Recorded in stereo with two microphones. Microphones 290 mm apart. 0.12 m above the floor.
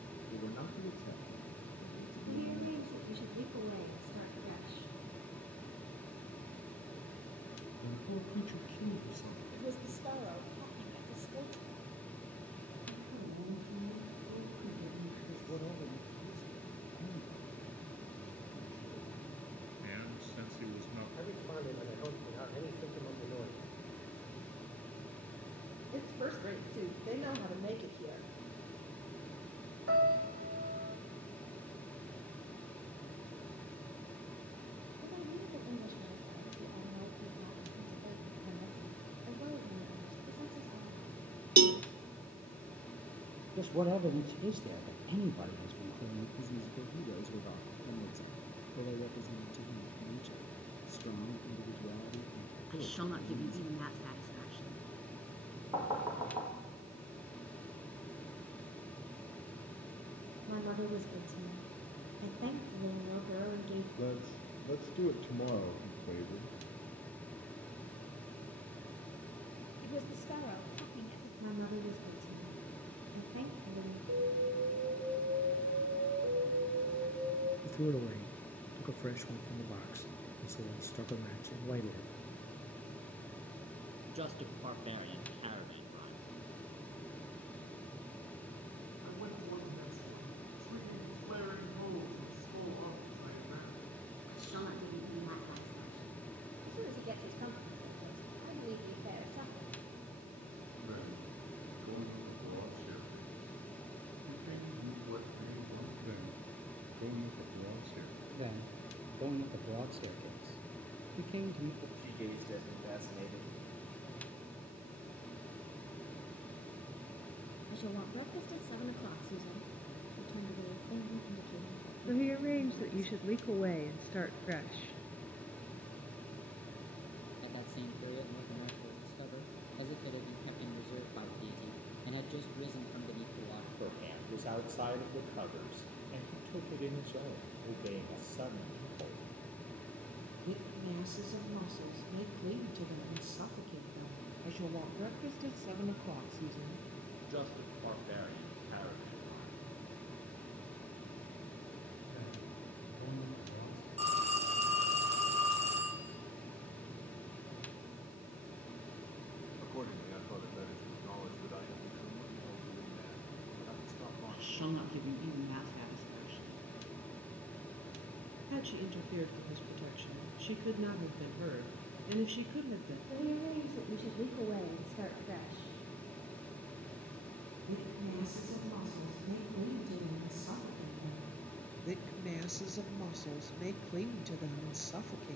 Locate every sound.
0.3 s a man speaking: 40° left (ahead or behind), 4.5 m; by 3.0 s 55° left (ahead or behind), 4 m
2.3 s a woman speaking: 70° right (ahead or behind), 4 m
7.8 s a man speaking: 65° left (ahead or behind), 3.5 m
9.5 s a woman speaking: 20° right (ahead or behind), 4 m
12.9 s a woman speaking: 65° right (ahead or behind), 8 m
15.3 s a man speaking: 15° left (ahead or behind), 3.5 m
19.8 s a man speaking: 50° right (ahead or behind), 2 m
21.2 s a man speaking: 5° left (ahead or behind), 7.5 m
25.9 s a woman speaking: 20° right (ahead or behind), 6 m
29.9 s a piano: 55° right (ahead or behind), 8 m
35.0 s a woman speaking: 30° right (ahead or behind), 6 m
41.6 s a cowbell: 75° right (ahead or behind), 0.6 m
43.6 s a man speaking: 15° right (ahead or behind), 2.5 m
46.4 s a man speaking: 25° left (ahead or behind), 1.7 m
52.7 s a woman speaking: centre (ahead or behind), 1.4 m
55.7 s knocking: 15° right (ahead or behind), 8.5 m
60.5 s a woman speaking: 45° right (ahead or behind), 4 m
64.0 s a man speaking: 45° left (ahead or behind), 2.5 m
69.8 s a woman speaking: 25° left (ahead or behind), 2.5 m
71.4 s a woman speaking: 60° right (ahead or behind), 2.5 m
74.1 s an alarm: 75° right (ahead or behind), 5.5 m
77.7 s a man speaking: 10° left (ahead or behind), 2.0 m
84.2 s a man speaking: 25° right (ahead or behind), 1.7 m
89.0 s a man speaking: 75° right (ahead or behind), 10 m
94.3 s a woman speaking: 60° right (ahead or behind), 7.5 m
96.7 s a woman speaking: 30° right (ahead or behind), 5 m
100.8 s a man speaking: 70° right (ahead or behind), 8.5 m
106.0 s a man speaking: 45° right (ahead or behind), 2.5 m
108.3 s a man speaking: 20° right (ahead or behind), 2.5 m
112.0 s a man speaking: 5° right (ahead or behind), 5.5 m
117.7 s a woman speaking: 20° left (ahead or behind), 2.5 m
122.1 s a woman speaking: 5° left (ahead or behind), 1.6 m
127.4 s a man speaking: 20° left (ahead or behind), 1.7 m
133.8 s a man speaking: 30° right (ahead or behind), 4 m
140.4 s a woman speaking: 50° right (ahead or behind), 4 m
144.4 s a woman speaking: 25° right (ahead or behind), 2.5 m
147.3 s a man speaking: 50° right (ahead or behind), 4 m
152.1 s a man speaking: 40° left (ahead or behind), 6.5 m
154.0 s a phone ringing: 25° right (ahead or behind), 3.5 m
159.6 s a man speaking: centre (ahead or behind), 7 m
164.3 s a woman speaking: 60° right (ahead or behind), 3.5 m
168.5 s a woman speaking: 55° right (ahead or behind), 3 m
173.1 s a woman speaking: 5° right (ahead or behind), 5 m
177.7 s a woman speaking: 80° right, 6.5 m
181.8 s a woman speaking: centre (ahead or behind), 2 m